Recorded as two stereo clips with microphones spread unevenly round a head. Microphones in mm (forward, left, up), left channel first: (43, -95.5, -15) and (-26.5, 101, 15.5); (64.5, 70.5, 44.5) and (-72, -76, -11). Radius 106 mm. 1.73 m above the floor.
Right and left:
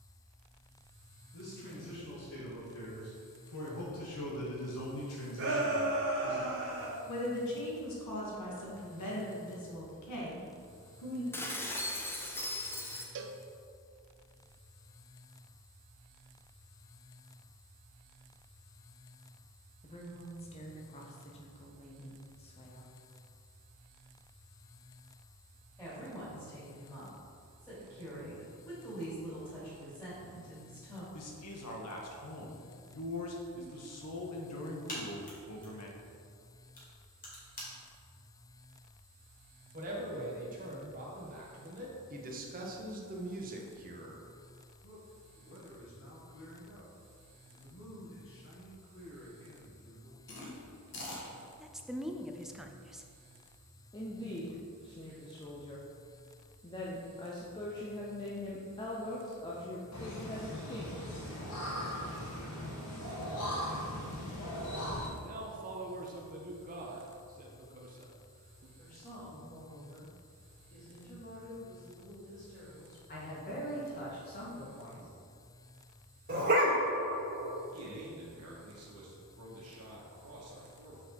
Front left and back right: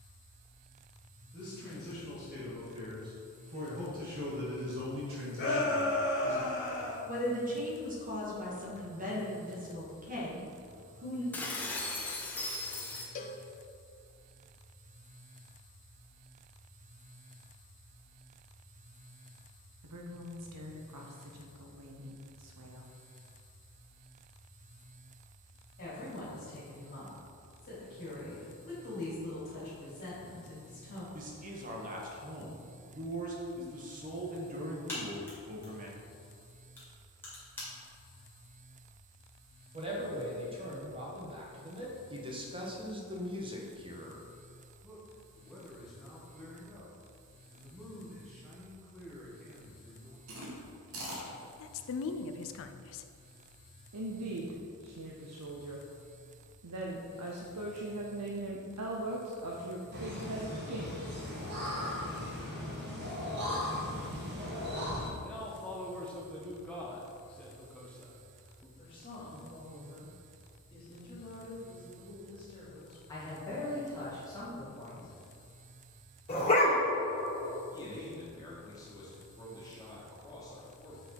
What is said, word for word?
This transitional state of affairs, for I hope to show that it is only transitional. Whether the change was caused by some convenient invisible decay, who The Bergman stared across the jungle waiting to swale. Everyone's taking long, said the curate, with the least little touch of resentment in his tone. This is our last home. Yours is the sole enduring rule over men. Whatever way they turned brought them back to the middle. He discusses the music cure. Look, the weather is now clearing up. The moon is shining clear again. That's the meaning of his kindness. Indeed, sneered the soldier. Then I suppose you have named him Albert after your pig-headed king. Now followers of the new god, said Hokosa. Their song, moreover, is the new god is a little disturbed. I have barely touched some of the points. He had aimed at Pericles so as to throw the shot across our court.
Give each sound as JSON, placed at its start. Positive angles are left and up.
{"t": 1.3, "sound": "a man speaking", "azimuth_deg": -30, "distance_m": 2.0}
{"t": 5.4, "sound": "a shout", "azimuth_deg": 85, "distance_m": 0.9}
{"t": 7.1, "sound": "a woman speaking", "azimuth_deg": -80, "distance_m": 2.0}
{"t": 11.3, "sound": "dishes clattering", "azimuth_deg": 15, "distance_m": 0.7}
{"t": 13.2, "sound": "a cowbell", "azimuth_deg": 90, "distance_m": 0.5}
{"t": 19.8, "sound": "a woman speaking", "azimuth_deg": -135, "distance_m": 1.2}
{"t": 25.8, "sound": "a woman speaking", "azimuth_deg": 15, "distance_m": 2.5}
{"t": 31.1, "sound": "a man speaking", "azimuth_deg": -75, "distance_m": 1.3}
{"t": 34.9, "sound": "a crack", "azimuth_deg": -20, "distance_m": 2.5}
{"t": 39.7, "sound": "a man speaking", "azimuth_deg": 165, "distance_m": 1.9}
{"t": 42.1, "sound": "a man speaking", "azimuth_deg": 160, "distance_m": 1.1}
{"t": 44.8, "sound": "a man speaking", "azimuth_deg": -40, "distance_m": 2.0}
{"t": 50.3, "sound": "chewing", "azimuth_deg": -110, "distance_m": 1.5}
{"t": 51.6, "sound": "a woman speaking", "azimuth_deg": 20, "distance_m": 0.5}
{"t": 53.9, "sound": "a woman speaking", "azimuth_deg": -145, "distance_m": 0.8}
{"t": 59.9, "sound": "laughter", "azimuth_deg": -90, "distance_m": 2.0}
{"t": 65.2, "sound": "a man speaking", "azimuth_deg": 115, "distance_m": 0.8}
{"t": 68.8, "sound": "a woman speaking", "azimuth_deg": -15, "distance_m": 2.5}
{"t": 73.1, "sound": "a man speaking", "azimuth_deg": -25, "distance_m": 2.5}
{"t": 76.3, "sound": "a dog barking", "azimuth_deg": 85, "distance_m": 1.9}
{"t": 77.7, "sound": "a man speaking", "azimuth_deg": 120, "distance_m": 1.9}